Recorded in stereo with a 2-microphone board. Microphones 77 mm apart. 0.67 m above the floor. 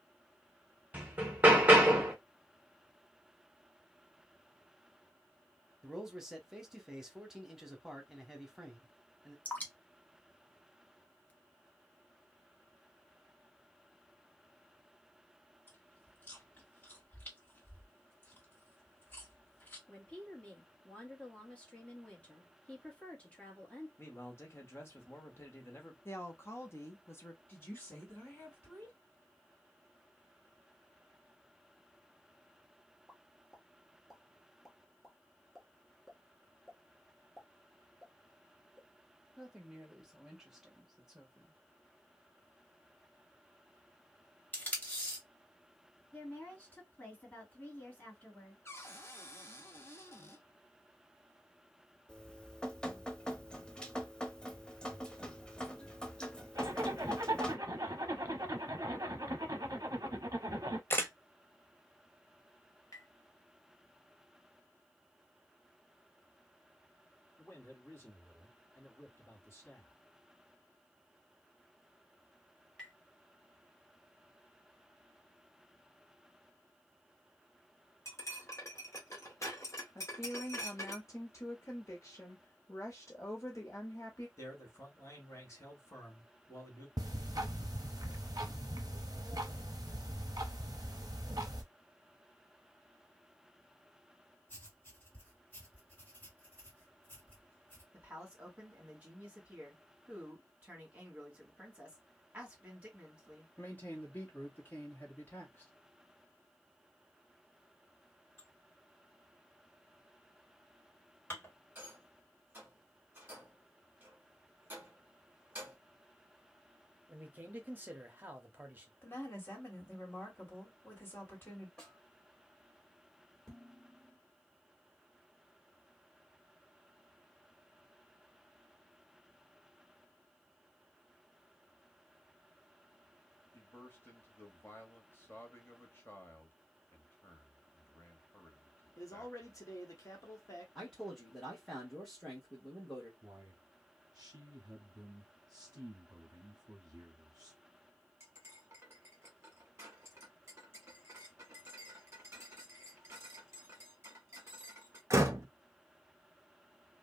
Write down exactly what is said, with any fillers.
The rolls were set face-to-face fourteen inches apart in a heavy frame. And when Peter Mink wandered along a stream in winter, he preferred to travel un- Meanwhile, Dick had dressed with more rapidity than ever. The Alcalde was re- Did you say that I have three? Nothing nearly so interesting, said Sophie. Their marriage took place about three years afterward. The wind had risen a little, and it whipped about the staff. A feeling amounting to a conviction rushed over the unhappy... There, the front line ranks held firm, while the group... The palace opened and the genius appeared, who, turning angrily to the princess, asked indignantly... To maintain the beetroot, the cane had to be taxed. And we came to consider how the party should... The man is eminently remarkable with his opportunity. He burst into the violent sobbing of a child and turned and ran hurriedly. It is already today the capital fact... I told you that I found your strength with women voters. Why, she had been steamboating for years.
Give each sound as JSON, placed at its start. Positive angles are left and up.
{"t": 0.9, "sound": "hammering", "side_deg": -20, "distance_m": 0.8}
{"t": 5.8, "sound": "a man speaking", "side_deg": -5, "distance_m": 0.8}
{"t": 9.4, "sound": "dripping", "side_deg": 20, "distance_m": 0.6}
{"t": 15.7, "sound": "chewing", "side_deg": 25, "distance_m": 2.0}
{"t": 19.9, "sound": "a woman speaking", "side_deg": 15, "distance_m": 1.1}
{"t": 24.0, "sound": "a man speaking", "side_deg": 35, "distance_m": 1.0}
{"t": 26.1, "sound": "a woman speaking", "side_deg": 35, "distance_m": 0.7}
{"t": 27.5, "sound": "a woman speaking", "side_deg": 20, "distance_m": 2.0}
{"t": 33.1, "sound": "a pop", "side_deg": 0, "distance_m": 0.8}
{"t": 39.4, "sound": "a woman speaking", "side_deg": -5, "distance_m": 1.2}
{"t": 44.5, "sound": "tape being pulled", "side_deg": 25, "distance_m": 1.7}
{"t": 46.1, "sound": "a woman speaking", "side_deg": 25, "distance_m": 2.0}
{"t": 48.6, "sound": "a cupboard door", "side_deg": 35, "distance_m": 0.6}
{"t": 52.1, "sound": "dripping", "side_deg": 10, "distance_m": 0.6}
{"t": 56.5, "sound": "a zipper", "side_deg": -50, "distance_m": 0.7}
{"t": 60.9, "sound": "a camera shutter", "side_deg": 30, "distance_m": 0.6}
{"t": 62.9, "sound": "tapping", "side_deg": 45, "distance_m": 1.0}
{"t": 67.4, "sound": "a man speaking", "side_deg": 35, "distance_m": 1.7}
{"t": 72.8, "sound": "tapping", "side_deg": 10, "distance_m": 1.2}
{"t": 78.0, "sound": "cutlery clinking", "side_deg": 40, "distance_m": 0.9}
{"t": 80.0, "sound": "a woman speaking", "side_deg": 40, "distance_m": 0.9}
{"t": 84.4, "sound": "a man speaking", "side_deg": 40, "distance_m": 1.4}
{"t": 87.0, "sound": "ticking", "side_deg": -50, "distance_m": 0.6}
{"t": 94.5, "sound": "writing", "side_deg": 25, "distance_m": 2.0}
{"t": 97.9, "sound": "a man speaking", "side_deg": -20, "distance_m": 1.7}
{"t": 103.6, "sound": "a man speaking", "side_deg": 25, "distance_m": 1.3}
{"t": 108.4, "sound": "dishes clattering", "side_deg": 30, "distance_m": 1.7}
{"t": 111.8, "sound": "a rattle", "side_deg": -20, "distance_m": 1.7}
{"t": 117.1, "sound": "a man speaking", "side_deg": -25, "distance_m": 0.7}
{"t": 119.0, "sound": "a woman speaking", "side_deg": 30, "distance_m": 1.7}
{"t": 121.8, "sound": "a snare drum", "side_deg": 10, "distance_m": 1.8}
{"t": 123.5, "sound": "dishes clattering", "side_deg": 5, "distance_m": 1.4}
{"t": 133.5, "sound": "a man speaking", "side_deg": 30, "distance_m": 0.9}
{"t": 139.0, "sound": "a man speaking", "side_deg": 45, "distance_m": 1.1}
{"t": 140.8, "sound": "a man speaking", "side_deg": 5, "distance_m": 1.3}
{"t": 143.2, "sound": "a man speaking", "side_deg": -45, "distance_m": 0.8}
{"t": 148.2, "sound": "cutlery clinking", "side_deg": -35, "distance_m": 1.1}
{"t": 155.1, "sound": "a door slam", "side_deg": -40, "distance_m": 0.5}